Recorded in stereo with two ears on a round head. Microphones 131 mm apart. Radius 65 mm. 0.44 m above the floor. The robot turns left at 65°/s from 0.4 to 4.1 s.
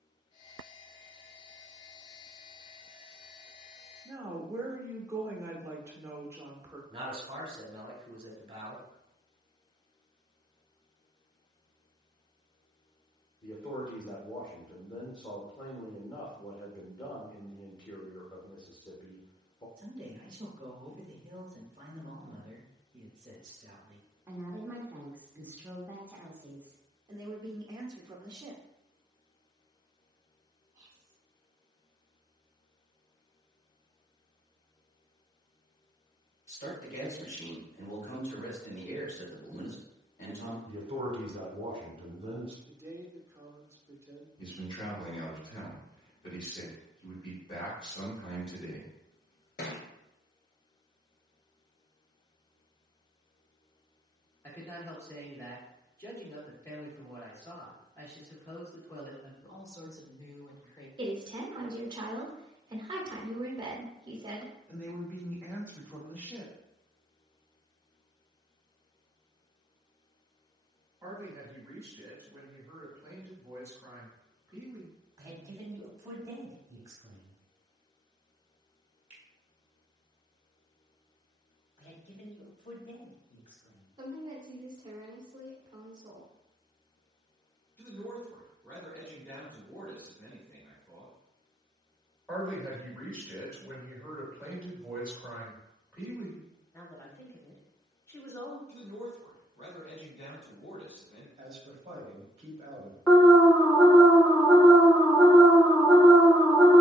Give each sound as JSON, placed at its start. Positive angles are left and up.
{"t": 4.0, "sound": "a woman speaking", "side_deg": -20, "distance_m": 0.7}
{"t": 6.9, "sound": "a man speaking", "side_deg": -40, "distance_m": 1.2}
{"t": 13.4, "sound": "a man speaking", "side_deg": 25, "distance_m": 1.0}
{"t": 19.8, "sound": "a man speaking", "side_deg": -35, "distance_m": 1.0}
{"t": 24.3, "sound": "a woman speaking", "side_deg": -15, "distance_m": 0.8}
{"t": 27.1, "sound": "a woman speaking", "side_deg": -30, "distance_m": 0.9}
{"t": 30.7, "sound": "whispering", "side_deg": -20, "distance_m": 1.4}
{"t": 36.5, "sound": "a man speaking", "side_deg": 60, "distance_m": 2.0}
{"t": 40.7, "sound": "a man speaking", "side_deg": -40, "distance_m": 1.1}
{"t": 42.7, "sound": "a man speaking", "side_deg": -20, "distance_m": 0.8}
{"t": 44.4, "sound": "a man speaking", "side_deg": 40, "distance_m": 1.6}
{"t": 49.6, "sound": "a thud", "side_deg": 70, "distance_m": 1.3}
{"t": 54.4, "sound": "a man speaking", "side_deg": 20, "distance_m": 1.3}
{"t": 59.4, "sound": "a woman speaking", "side_deg": 25, "distance_m": 1.2}
{"t": 61.0, "sound": "a woman speaking", "side_deg": -30, "distance_m": 1.0}
{"t": 64.7, "sound": "a woman speaking", "side_deg": 10, "distance_m": 1.0}
{"t": 71.0, "sound": "a man speaking", "side_deg": -15, "distance_m": 1.7}
{"t": 75.2, "sound": "a man speaking", "side_deg": -25, "distance_m": 1.1}
{"t": 79.1, "sound": "a finger snap", "side_deg": -10, "distance_m": 1.1}
{"t": 81.8, "sound": "a man speaking", "side_deg": 50, "distance_m": 1.5}
{"t": 84.0, "sound": "a woman speaking", "side_deg": -30, "distance_m": 1.3}
{"t": 87.8, "sound": "a man speaking", "side_deg": 10, "distance_m": 1.7}
{"t": 92.3, "sound": "a man speaking", "side_deg": 5, "distance_m": 1.9}
{"t": 96.7, "sound": "a woman speaking", "side_deg": 20, "distance_m": 1.0}
{"t": 98.7, "sound": "a man speaking", "side_deg": 50, "distance_m": 2.0}
{"t": 101.4, "sound": "a man speaking", "side_deg": -35, "distance_m": 1.2}
{"t": 103.1, "sound": "an alarm", "side_deg": 5, "distance_m": 0.6}